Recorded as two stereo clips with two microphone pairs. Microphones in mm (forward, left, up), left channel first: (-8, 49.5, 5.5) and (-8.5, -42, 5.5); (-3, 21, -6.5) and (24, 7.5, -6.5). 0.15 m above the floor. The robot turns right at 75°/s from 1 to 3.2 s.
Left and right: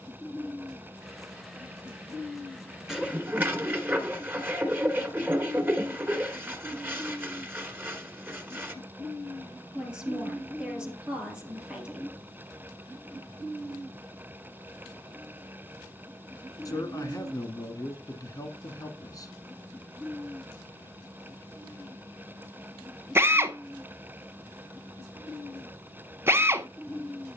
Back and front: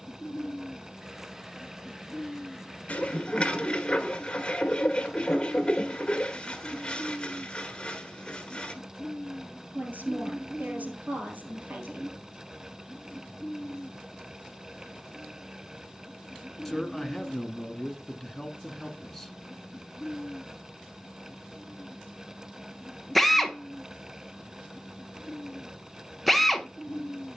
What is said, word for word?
What is more, there is a pause in fighting. Sir, I have no motive but to help the helpless.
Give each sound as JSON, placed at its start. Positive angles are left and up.
{"t": 2.9, "sound": "dishes clattering", "azimuth_deg": 180, "distance_m": 1.4}
{"t": 9.7, "sound": "a woman speaking", "azimuth_deg": -10, "distance_m": 3.5}
{"t": 16.6, "sound": "a man speaking", "azimuth_deg": 70, "distance_m": 1.5}
{"t": 23.1, "sound": "a drill", "azimuth_deg": -125, "distance_m": 0.7}